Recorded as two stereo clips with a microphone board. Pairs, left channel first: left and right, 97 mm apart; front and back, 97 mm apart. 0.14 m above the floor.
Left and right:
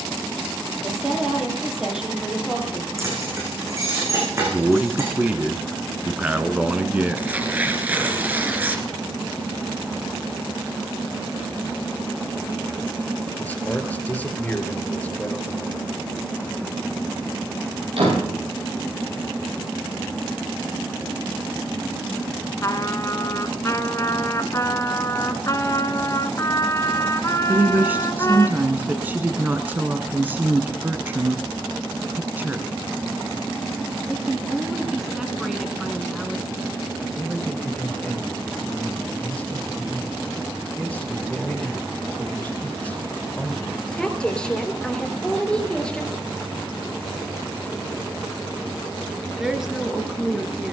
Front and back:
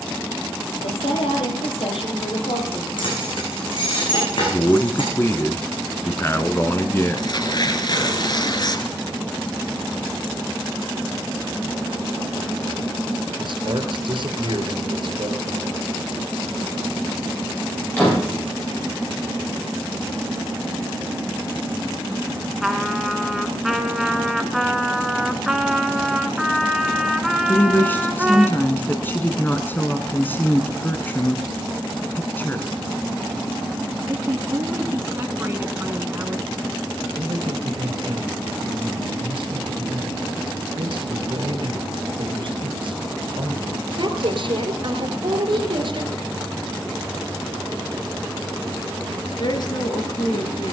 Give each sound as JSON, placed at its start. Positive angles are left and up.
{"t": 0.8, "sound": "a woman speaking", "azimuth_deg": -5, "distance_m": 4.0}
{"t": 3.0, "sound": "keys jangling", "azimuth_deg": -30, "distance_m": 6.5}
{"t": 4.5, "sound": "a man speaking", "azimuth_deg": -30, "distance_m": 1.2}
{"t": 7.2, "sound": "tearing paper", "azimuth_deg": -20, "distance_m": 2.0}
{"t": 13.4, "sound": "a man speaking", "azimuth_deg": 160, "distance_m": 3.0}
{"t": 18.0, "sound": "a door slam", "azimuth_deg": -75, "distance_m": 9.0}
{"t": 22.6, "sound": "a trumpet", "azimuth_deg": 95, "distance_m": 1.2}
{"t": 27.5, "sound": "a woman speaking", "azimuth_deg": -45, "distance_m": 1.2}
{"t": 34.1, "sound": "a woman speaking", "azimuth_deg": -170, "distance_m": 1.3}
{"t": 37.2, "sound": "a man speaking", "azimuth_deg": 170, "distance_m": 3.0}
{"t": 43.9, "sound": "a woman speaking", "azimuth_deg": 170, "distance_m": 3.0}
{"t": 49.4, "sound": "a woman speaking", "azimuth_deg": -5, "distance_m": 2.0}